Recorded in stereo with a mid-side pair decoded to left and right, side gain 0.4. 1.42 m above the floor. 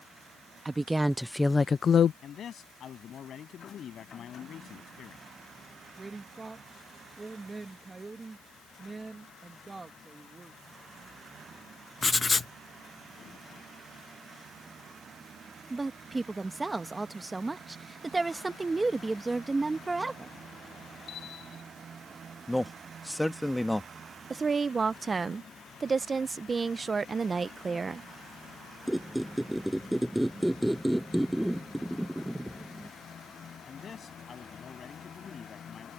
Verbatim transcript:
I began to feel like a globe. And this, I was the more ready to believe after my own recent experience. Waiting fox, old men, coyote, man, and dogs are the worst. But people themselves alter so much that there is something new to be observed in them forever. No, certainly not. The three walked home, the distance being short and the night clear. And this, I was more ready to believe after my own.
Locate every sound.
0.7 s a woman speaking: 25° right; by 2.1 s 70° left
2.2 s a man speaking: 60° left
6.0 s a woman speaking: 35° right
12.0 s writing: 30° left
15.7 s a woman speaking: 30° right
21.1 s a bell: 70° left
22.5 s a man speaking: straight ahead
24.3 s a woman speaking: 40° right
28.9 s a squeak: 10° right
33.7 s a man speaking: 45° left